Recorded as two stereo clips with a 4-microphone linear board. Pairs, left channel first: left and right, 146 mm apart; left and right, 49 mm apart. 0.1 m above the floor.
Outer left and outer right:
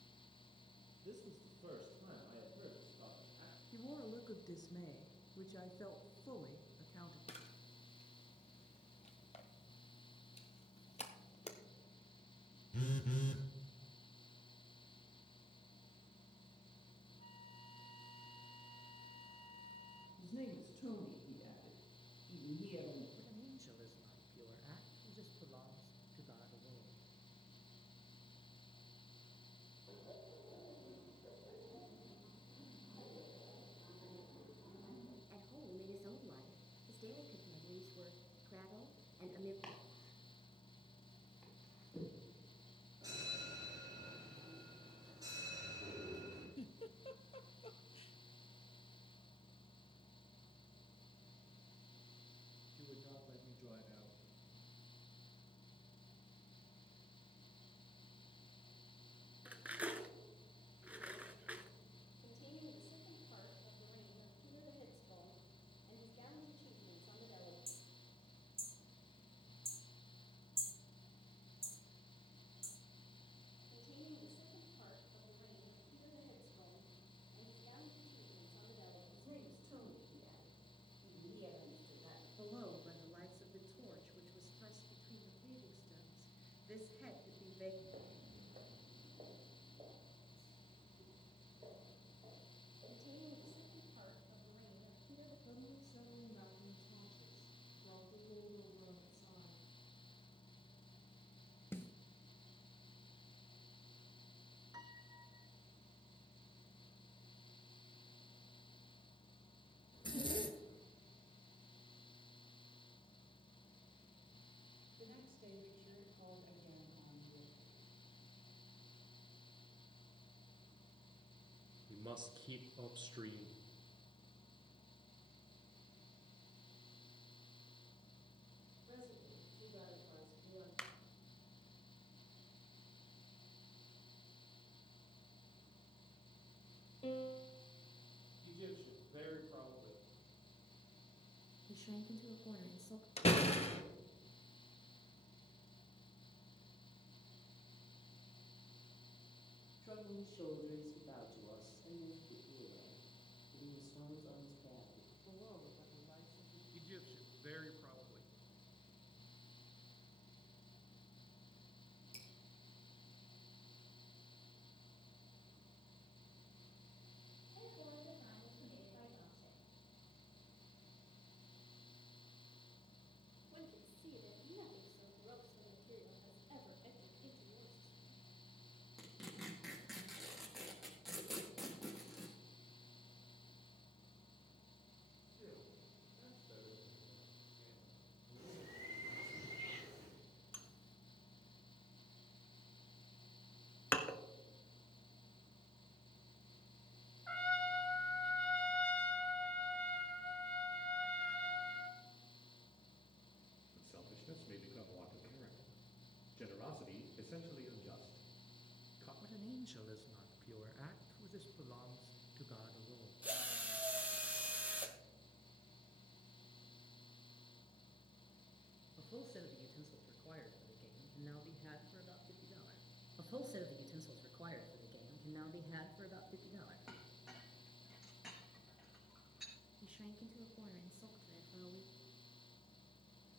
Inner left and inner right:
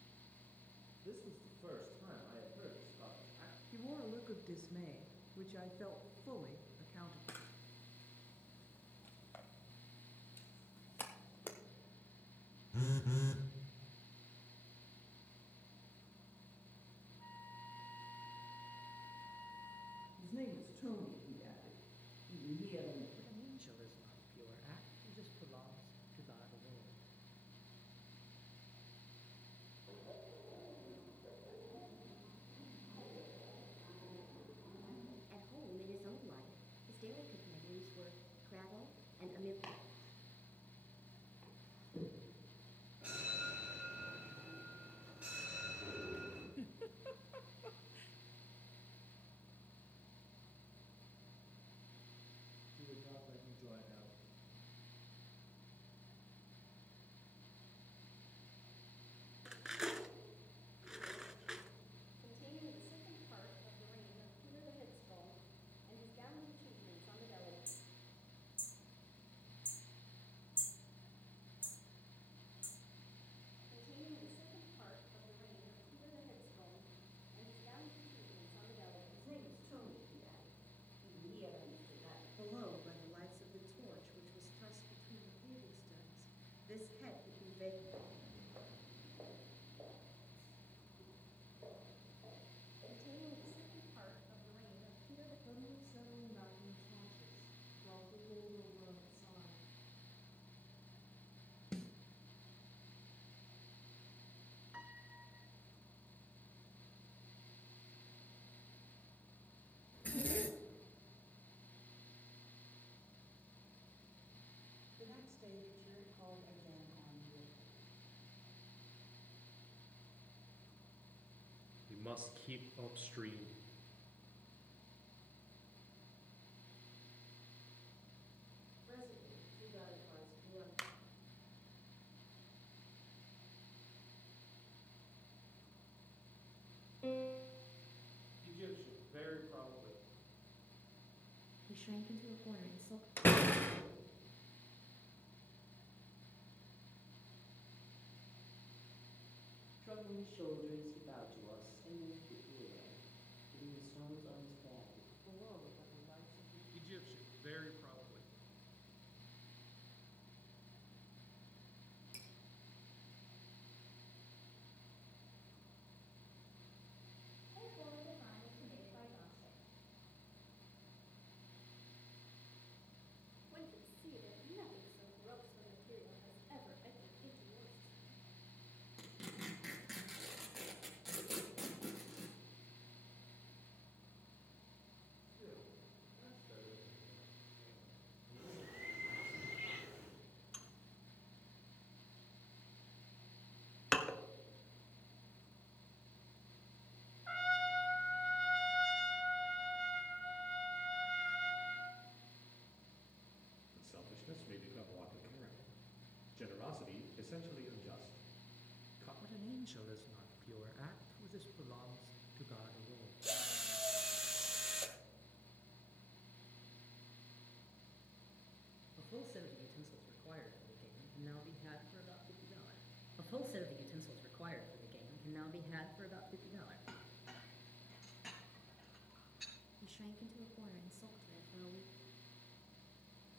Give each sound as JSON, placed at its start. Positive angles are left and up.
{"t": 1.0, "sound": "a man speaking", "side_deg": -55, "distance_m": 2.0}
{"t": 3.7, "sound": "a woman speaking", "side_deg": 25, "distance_m": 1.2}
{"t": 7.3, "sound": "a camera shutter", "side_deg": 50, "distance_m": 1.2}
{"t": 12.7, "sound": "a phone buzzing", "side_deg": 65, "distance_m": 1.0}
{"t": 17.2, "sound": "a flute", "side_deg": 45, "distance_m": 0.8}
{"t": 20.2, "sound": "a woman speaking", "side_deg": 55, "distance_m": 2.0}
{"t": 23.2, "sound": "a man speaking", "side_deg": -25, "distance_m": 1.5}
{"t": 29.9, "sound": "laughter", "side_deg": 15, "distance_m": 3.5}
{"t": 35.3, "sound": "a woman speaking", "side_deg": -20, "distance_m": 1.6}
{"t": 39.6, "sound": "chopping", "side_deg": 5, "distance_m": 6.0}
{"t": 43.0, "sound": "a bell", "side_deg": -30, "distance_m": 7.0}
{"t": 46.6, "sound": "a giggle", "side_deg": 45, "distance_m": 0.5}
{"t": 52.8, "sound": "a man speaking", "side_deg": 0, "distance_m": 1.6}
{"t": 59.5, "sound": "cutlery clinking", "side_deg": -10, "distance_m": 0.9}
{"t": 62.2, "sound": "a woman speaking", "side_deg": 50, "distance_m": 4.5}
{"t": 67.7, "sound": "hammering", "side_deg": -40, "distance_m": 3.5}
{"t": 73.7, "sound": "a woman speaking", "side_deg": 50, "distance_m": 4.0}
{"t": 79.1, "sound": "a woman speaking", "side_deg": -30, "distance_m": 6.0}
{"t": 82.4, "sound": "a woman speaking", "side_deg": -5, "distance_m": 2.0}
{"t": 87.8, "sound": "footsteps", "side_deg": -65, "distance_m": 1.1}
{"t": 92.8, "sound": "a woman speaking", "side_deg": -55, "distance_m": 4.0}
{"t": 95.5, "sound": "a woman speaking", "side_deg": 50, "distance_m": 2.5}
{"t": 101.7, "sound": "a snare drum", "side_deg": 15, "distance_m": 0.8}
{"t": 104.7, "sound": "a piano", "side_deg": -25, "distance_m": 0.7}
{"t": 109.9, "sound": "a zipper", "side_deg": 35, "distance_m": 1.2}
{"t": 115.0, "sound": "a woman speaking", "side_deg": -75, "distance_m": 6.5}
{"t": 121.9, "sound": "a man speaking", "side_deg": -30, "distance_m": 1.4}
{"t": 128.9, "sound": "a woman speaking", "side_deg": -35, "distance_m": 6.5}
{"t": 130.8, "sound": "a clap", "side_deg": 5, "distance_m": 1.1}
{"t": 137.0, "sound": "a piano", "side_deg": 40, "distance_m": 1.6}
{"t": 138.4, "sound": "a man speaking", "side_deg": -35, "distance_m": 6.5}
{"t": 141.7, "sound": "a woman speaking", "side_deg": 25, "distance_m": 1.7}
{"t": 143.2, "sound": "a door slam", "side_deg": 45, "distance_m": 1.3}
{"t": 149.8, "sound": "a woman speaking", "side_deg": 30, "distance_m": 4.0}
{"t": 155.2, "sound": "a woman speaking", "side_deg": 25, "distance_m": 4.0}
{"t": 156.7, "sound": "a man speaking", "side_deg": -10, "distance_m": 1.2}
{"t": 162.1, "sound": "dripping", "side_deg": -45, "distance_m": 2.0}
{"t": 167.5, "sound": "a woman speaking", "side_deg": 65, "distance_m": 7.0}
{"t": 173.5, "sound": "a woman speaking", "side_deg": -45, "distance_m": 3.0}
{"t": 179.0, "sound": "tearing paper", "side_deg": 0, "distance_m": 3.5}
{"t": 185.2, "sound": "a man speaking", "side_deg": -10, "distance_m": 5.5}
{"t": 188.3, "sound": "a bird", "side_deg": -25, "distance_m": 6.5}
{"t": 190.5, "sound": "dishes clattering", "side_deg": 15, "distance_m": 1.0}
{"t": 197.3, "sound": "a trumpet", "side_deg": 10, "distance_m": 1.2}
{"t": 203.8, "sound": "a man speaking", "side_deg": 10, "distance_m": 2.0}
{"t": 209.2, "sound": "a man speaking", "side_deg": 0, "distance_m": 1.1}
{"t": 213.2, "sound": "a drill", "side_deg": -10, "distance_m": 1.2}
{"t": 219.0, "sound": "a man speaking", "side_deg": 5, "distance_m": 1.3}
{"t": 223.2, "sound": "a man speaking", "side_deg": -25, "distance_m": 1.4}
{"t": 226.9, "sound": "a clink", "side_deg": -5, "distance_m": 4.0}
{"t": 229.8, "sound": "a woman speaking", "side_deg": -10, "distance_m": 1.4}